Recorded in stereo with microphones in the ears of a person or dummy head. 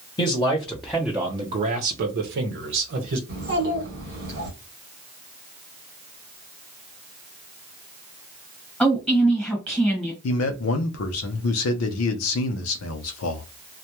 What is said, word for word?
His life depended on the grasp of the fingers of his... I do. Oh, Annie, how can you? He met one person who said that he had seen the snails fall.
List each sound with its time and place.
0.2 s a man speaking: 20° left (ahead or behind), 0.9 m; by 3.2 s 80° right, 1.1 m
3.3 s a child speaking: 55° right (ahead or behind), 1.5 m
8.8 s a woman speaking: 5° left (ahead or behind), 1.3 m
10.2 s a man speaking: 75° left (ahead or behind), 0.5 m